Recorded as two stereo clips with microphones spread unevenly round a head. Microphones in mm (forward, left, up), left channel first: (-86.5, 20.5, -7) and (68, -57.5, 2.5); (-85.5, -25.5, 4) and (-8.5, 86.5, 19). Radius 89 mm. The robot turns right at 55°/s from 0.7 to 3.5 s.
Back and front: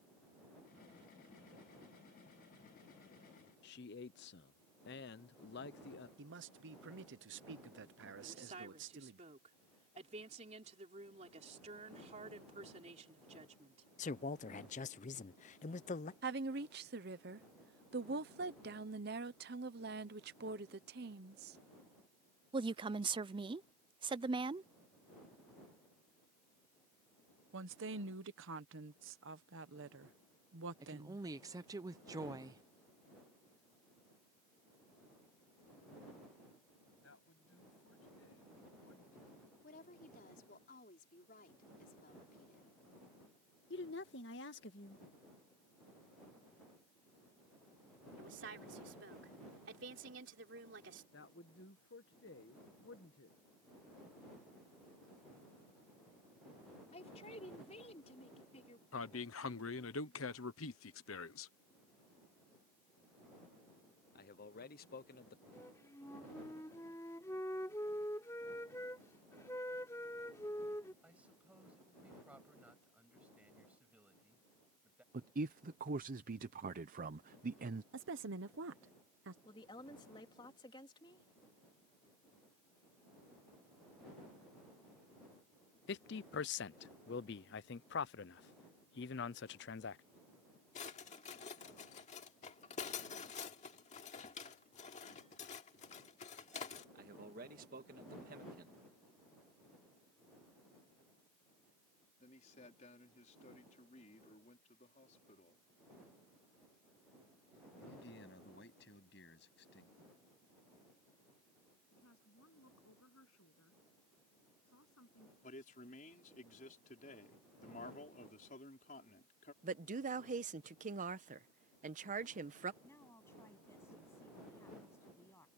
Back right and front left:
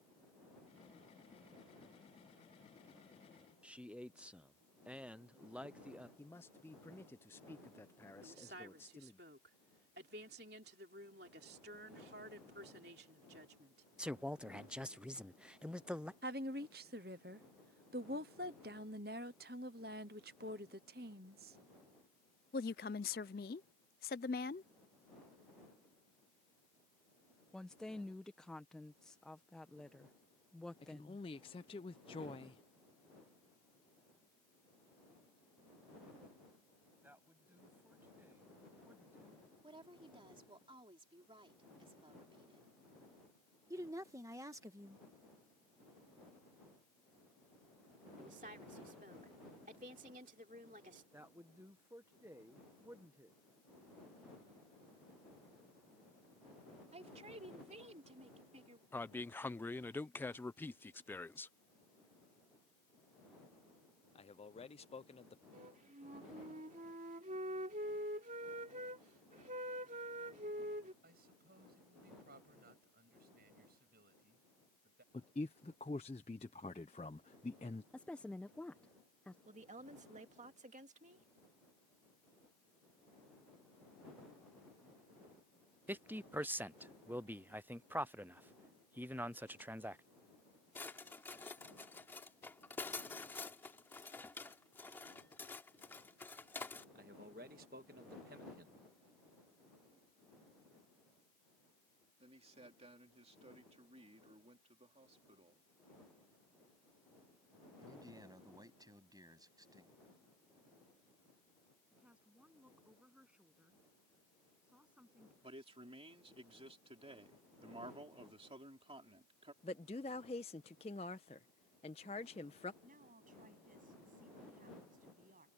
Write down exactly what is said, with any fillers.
She ate some, and, like the other... He must be permitted to speak of that Paris as though it's still... spoke, advancing into the room like a stern, hard impersonation of judgment. Sir Walter had just risen, and with the... Having reached the river, the wolf led down the narrow tongue of land which bordered the Thames. "Will you come and serve me?" said the man. Once they knew the contents of that letter, what I then? I can only accept it with joy. That would do for today, wouldn't it? Whatever he does will always be right, Isabel repeated. You do nothing I ask of you. It was Cyrus who spoke, advancing into the room like a... That would do for today, wouldn't it? I've tried in vain to make it bigger. I'm being hungry, and I don't care to repeat the experience. I have already spoken of the... I suppose it would be proper not to understand your civility, but that... But if the courses be departed from, the end... A specimen of what? Will the elements lay plots against me? Fifty percent will be, I think, profit enough, even on such a transaction. I have already spoken of the pemmican. Then he sat down in his study to read or went to the hospital. In Indiana, the white-tailed deer is extinct. He cast one look over her shoulder. But its remains exist today, the marvel of the southern continent. But do thou hasten to King Arthur, and charge him from... Now I'll try this and see what happens to the ark.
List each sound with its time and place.
3.6 s a man speaking: 130° left
6.2 s a man speaking: 45° right
8.2 s a woman speaking: 30° left
14.0 s a man speaking: 125° left
16.2 s a woman speaking: 15° left
22.5 s a woman speaking: 85° right
27.5 s a woman speaking: 35° right
30.8 s a woman speaking: 80° right
37.0 s a man speaking: 130° left
39.6 s a woman speaking: 105° left
43.7 s a woman speaking: 120° left
48.2 s a woman speaking: 5° left
51.1 s a man speaking: 125° left
56.9 s a man speaking: 95° left
58.9 s a man speaking: 160° left
64.2 s a man speaking: 170° right
65.5 s a flute: 75° left
71.0 s a man speaking: 55° left
75.1 s a man speaking: 65° right
77.9 s a woman speaking: 40° right
79.5 s a woman speaking: 85° left
85.9 s a man speaking: 130° left
90.8 s a drawer: 160° left
97.0 s a man speaking: 15° left
102.2 s a man speaking: 100° left
107.8 s a man speaking: 115° left
111.9 s a woman speaking: 135° left
115.4 s a man speaking: 100° left
119.6 s a woman speaking: 65° right
122.8 s a woman speaking: 75° left